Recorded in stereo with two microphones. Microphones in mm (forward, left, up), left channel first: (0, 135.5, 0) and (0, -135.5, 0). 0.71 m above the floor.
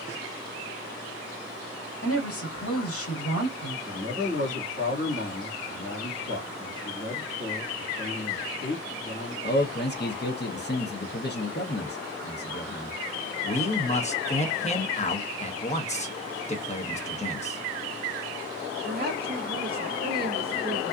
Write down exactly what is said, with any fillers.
I never supposed she'd want me. There never was a prouder man than Clark. She led forth from the street down. Oh, Kerensky is guilty of the sins of the provisional government, answered Johann. We must get him out at once, declared Mister Jenks. Perhaps you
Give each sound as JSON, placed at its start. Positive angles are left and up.
{"t": 2.0, "sound": "a woman speaking", "side_deg": 55, "distance_m": 1.5}
{"t": 3.9, "sound": "a man speaking", "side_deg": 45, "distance_m": 1.5}
{"t": 9.4, "sound": "a man speaking", "side_deg": 40, "distance_m": 0.6}
{"t": 13.4, "sound": "a man speaking", "side_deg": 25, "distance_m": 0.8}
{"t": 18.9, "sound": "a woman speaking", "side_deg": -35, "distance_m": 0.6}